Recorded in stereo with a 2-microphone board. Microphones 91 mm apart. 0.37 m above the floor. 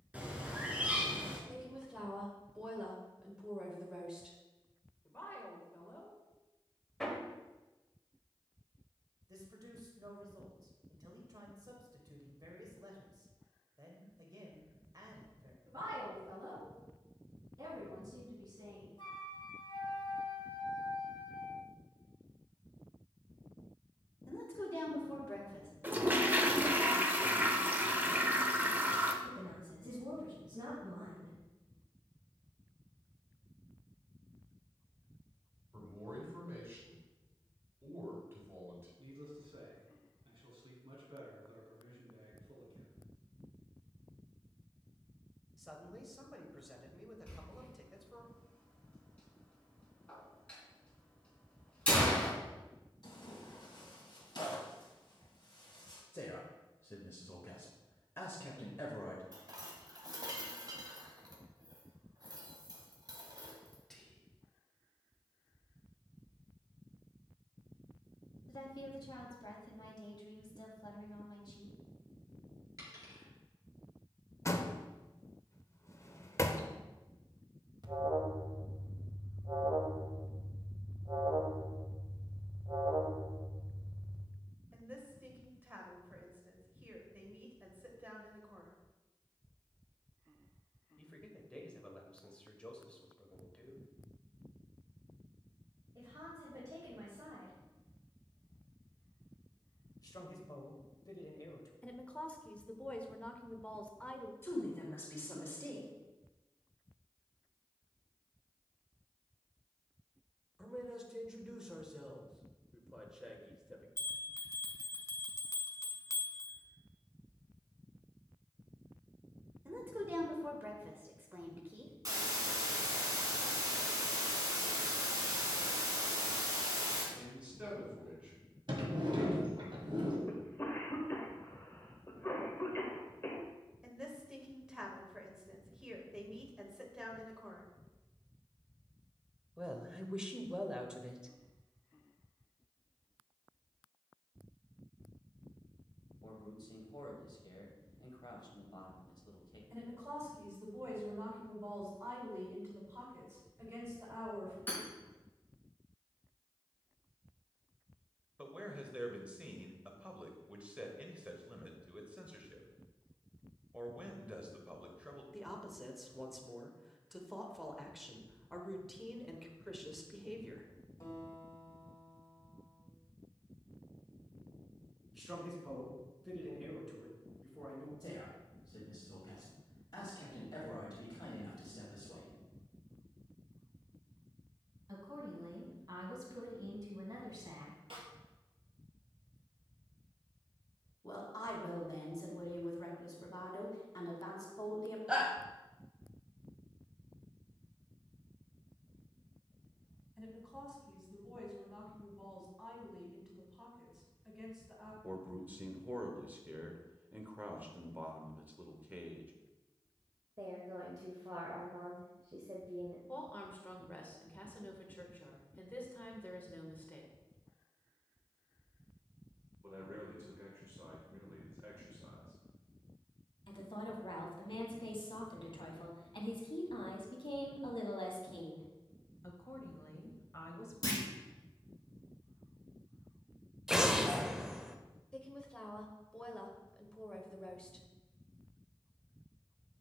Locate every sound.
0.1 s a bird: 15° right (ahead or behind), 1.9 m
1.5 s a woman speaking: 10° right (ahead or behind), 1.7 m
5.0 s a woman speaking: 25° left (ahead or behind), 1.6 m
7.0 s hammering: 5° left (ahead or behind), 1.4 m
9.3 s a man speaking: 45° right (ahead or behind), 1.5 m
15.7 s a woman speaking: 45° right (ahead or behind), 4.5 m
19.0 s a flute: 60° left (ahead or behind), 3 m
24.3 s a woman speaking: 30° left (ahead or behind), 1.6 m
25.8 s a toilet flushing: 20° right (ahead or behind), 0.7 m
29.2 s a woman speaking: 50° right (ahead or behind), 2.5 m
35.7 s a man speaking: 30° right (ahead or behind), 3.5 m
39.0 s a man speaking: 75° right (ahead or behind), 3 m
45.6 s a man speaking: centre (ahead or behind), 1.6 m
47.3 s a door slam: 15° left (ahead or behind), 3.5 m
53.0 s tearing paper: 55° left (ahead or behind), 2 m
56.1 s a man speaking: 30° left (ahead or behind), 1.3 m
59.3 s dishes clattering: 50° right (ahead or behind), 1.5 m
63.9 s whispering: 5° left (ahead or behind), 1.9 m
68.5 s a woman speaking: 55° left (ahead or behind), 2.5 m
72.8 s a dropped coin: 40° right (ahead or behind), 3 m
74.5 s a door slam: 35° left (ahead or behind), 0.6 m
77.8 s an alarm: 50° right (ahead or behind), 0.9 m
84.7 s a woman speaking: 20° right (ahead or behind), 1.7 m
91.0 s a man speaking: 15° left (ahead or behind), 1.4 m
96.0 s a woman speaking: 50° right (ahead or behind), 2 m
100.0 s a man speaking: 45° left (ahead or behind), 1.4 m
101.8 s a woman speaking: 15° left (ahead or behind), 0.9 m
104.4 s a woman speaking: 25° left (ahead or behind), 3.5 m
110.6 s a man speaking: 5° right (ahead or behind), 1.4 m
114.0 s a bell: 35° left (ahead or behind), 1.1 m
119.7 s a woman speaking: 25° right (ahead or behind), 1.0 m
122.0 s a hiss: 40° right (ahead or behind), 1.8 m
127.2 s a man speaking: 15° right (ahead or behind), 4.5 m
128.7 s a sliding door: 60° right (ahead or behind), 1.6 m
130.3 s a cough: 30° left (ahead or behind), 1.1 m
133.8 s a woman speaking: 5° right (ahead or behind), 1.7 m
139.6 s a woman speaking: 10° right (ahead or behind), 1.2 m
146.2 s a man speaking: 55° left (ahead or behind), 1.7 m
149.7 s a woman speaking: 35° right (ahead or behind), 3.5 m
154.7 s hammering: 25° left (ahead or behind), 4 m
158.4 s a man speaking: 15° right (ahead or behind), 1.2 m
165.3 s a man speaking: centre (ahead or behind), 1.2 m
171.0 s a guitar: 35° left (ahead or behind), 2.5 m
175.1 s a man speaking: centre (ahead or behind), 3.5 m
178.0 s a man speaking: 50° left (ahead or behind), 2.5 m
184.9 s a woman speaking: 45° right (ahead or behind), 3 m
187.9 s a snare drum: 70° right (ahead or behind), 2.5 m
191.0 s a woman speaking: 40° left (ahead or behind), 2.5 m
195.1 s a shout: 10° right (ahead or behind), 2 m
200.2 s a woman speaking: 5° right (ahead or behind), 2.5 m
205.0 s a man speaking: 20° right (ahead or behind), 1.0 m
210.4 s a woman speaking: 40° right (ahead or behind), 1.2 m
213.1 s a woman speaking: 20° left (ahead or behind), 1.4 m
219.6 s a man speaking: 30° right (ahead or behind), 1.5 m
223.5 s a woman speaking: 65° left (ahead or behind), 2 m
229.2 s a woman speaking: 35° left (ahead or behind), 1.5 m
230.8 s a clunk: 45° left (ahead or behind), 2.5 m
233.7 s an explosion: 5° right (ahead or behind), 0.6 m
235.1 s a woman speaking: 10° left (ahead or behind), 1.3 m